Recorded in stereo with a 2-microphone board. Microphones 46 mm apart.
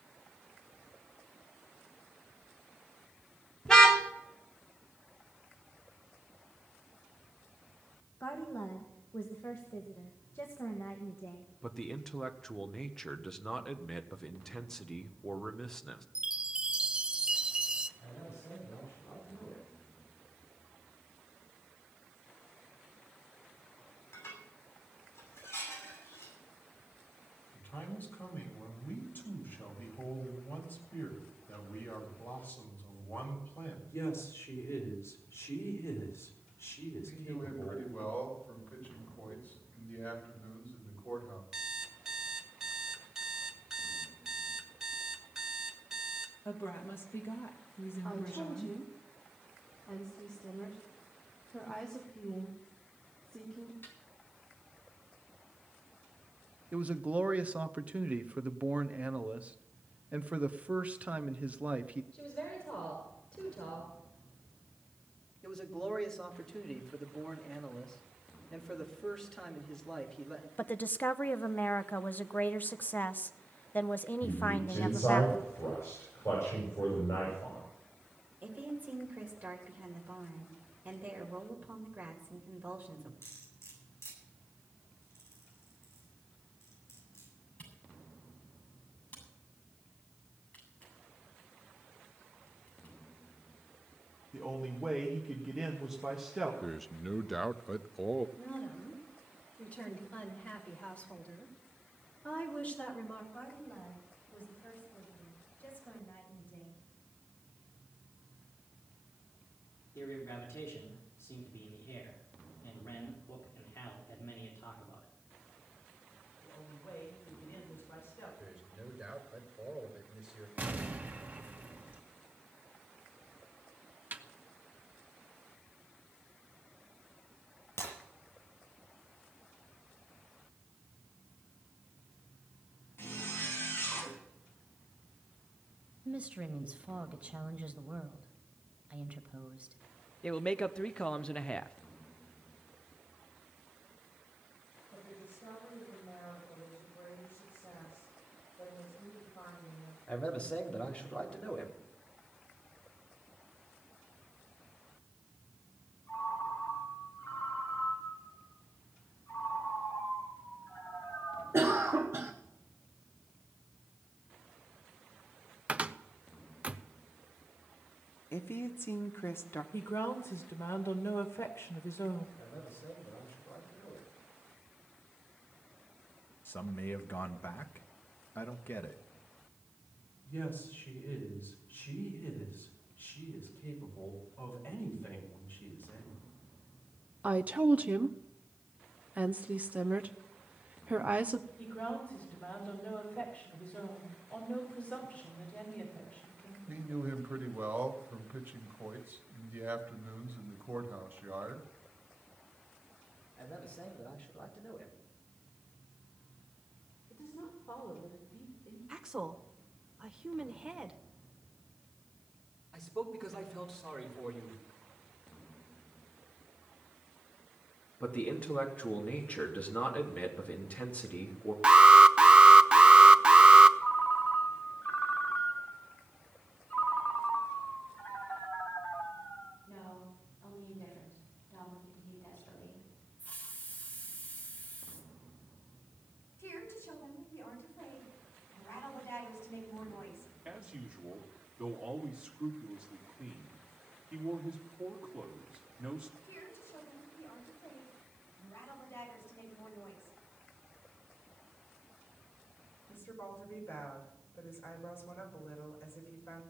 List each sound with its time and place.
3.6 s a car horn: 15° left (ahead or behind), 2.5 m
8.2 s a woman speaking: 65° left (ahead or behind), 1.7 m
11.6 s a man speaking: 10° left (ahead or behind), 1.3 m
16.1 s a chime: 25° right (ahead or behind), 0.5 m
18.0 s a man speaking: 80° left, 6.5 m
24.1 s dishes clattering: 65° left (ahead or behind), 8.5 m
27.5 s a man speaking: 40° left (ahead or behind), 6.5 m
33.9 s a woman speaking: 75° left (ahead or behind), 4 m
37.0 s a man speaking: 35° left (ahead or behind), 7 m
41.5 s an alarm clock: 15° right (ahead or behind), 2.5 m
46.5 s a woman speaking: 55° left (ahead or behind), 3 m
48.0 s a woman speaking: 15° left (ahead or behind), 1.9 m
53.8 s a snare drum: 50° left (ahead or behind), 4.5 m
56.7 s a man speaking: 30° right (ahead or behind), 1.0 m
62.1 s a woman speaking: 20° left (ahead or behind), 6.5 m
65.4 s a man speaking: 10° left (ahead or behind), 3 m
70.6 s a woman speaking: 40° left (ahead or behind), 0.7 m
74.2 s a man speaking: 75° left (ahead or behind), 7 m
78.4 s a woman speaking: 35° right (ahead or behind), 3 m
83.2 s cutlery clinking: 65° left (ahead or behind), 8.5 m
87.6 s a camera shutter: 30° left (ahead or behind), 8 m
94.3 s a man speaking: 10° right (ahead or behind), 2.0 m
96.6 s a man speaking: centre (ahead or behind), 0.6 m
98.4 s a woman speaking: 30° left (ahead or behind), 4 m
103.3 s a woman speaking: 35° left (ahead or behind), 7 m
110.0 s a man speaking: 75° left (ahead or behind), 3.5 m
116.4 s a man speaking: 55° left (ahead or behind), 7.5 m
118.4 s a man speaking: 20° right (ahead or behind), 5.5 m
120.6 s an explosion: 40° right (ahead or behind), 1.9 m
124.1 s a snare drum: 45° right (ahead or behind), 1.1 m
127.8 s breaking glass: 75° left (ahead or behind), 6.5 m
133.0 s a zipper: 55° left (ahead or behind), 4.5 m
136.1 s a woman speaking: 30° right (ahead or behind), 1.4 m
140.2 s a man speaking: 20° left (ahead or behind), 0.6 m
144.9 s a woman speaking: 55° left (ahead or behind), 9.5 m
150.1 s a man speaking: 25° left (ahead or behind), 3.5 m
156.1 s a ringtone: 60° left (ahead or behind), 8 m
161.5 s a cough: 65° right (ahead or behind), 1.5 m
165.7 s a cupboard door: 30° right (ahead or behind), 0.6 m
168.3 s a woman speaking: 60° left (ahead or behind), 1.2 m
169.7 s a woman speaking: 75° left (ahead or behind), 1.9 m
172.4 s a man speaking: 55° left (ahead or behind), 6.5 m
176.4 s a man speaking: 50° left (ahead or behind), 0.9 m
180.2 s a woman speaking: 40° left (ahead or behind), 6.5 m
187.2 s a woman speaking: 35° right (ahead or behind), 0.7 m
191.6 s a woman speaking: 30° left (ahead or behind), 5 m
196.7 s a man speaking: 50° right (ahead or behind), 2 m
203.4 s a man speaking: 30° left (ahead or behind), 3 m
207.1 s a woman speaking: 85° left, 3 m
208.9 s a woman speaking: 15° right (ahead or behind), 1.1 m
212.7 s a man speaking: 5° left (ahead or behind), 5 m
218.0 s a man speaking: 30° left (ahead or behind), 3 m
221.6 s an alarm: 20° right (ahead or behind), 0.7 m
223.8 s a ringtone: 35° left (ahead or behind), 1.9 m
229.7 s a woman speaking: 45° left (ahead or behind), 10 m
233.2 s a hiss: 35° left (ahead or behind), 2 m
236.4 s a woman speaking: 65° left (ahead or behind), 8 m
240.4 s a man speaking: 25° right (ahead or behind), 3 m
246.2 s a woman speaking: 60° left (ahead or behind), 7.5 m
252.9 s a woman speaking: 55° left (ahead or behind), 7 m